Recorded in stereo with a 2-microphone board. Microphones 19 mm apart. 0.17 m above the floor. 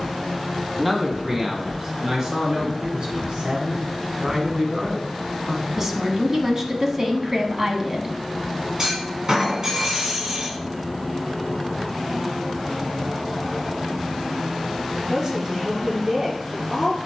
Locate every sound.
0.8 s a man speaking: 10° right (ahead or behind), 1.4 m; by 2.7 s 40° right (ahead or behind), 2 m
2.8 s a man speaking: 55° right (ahead or behind), 3 m
4.2 s a woman speaking: 25° right (ahead or behind), 1.2 m
5.8 s a woman speaking: 25° right (ahead or behind), 1.1 m
8.8 s a clunk: 30° right (ahead or behind), 2 m
15.1 s a woman speaking: 35° right (ahead or behind), 3 m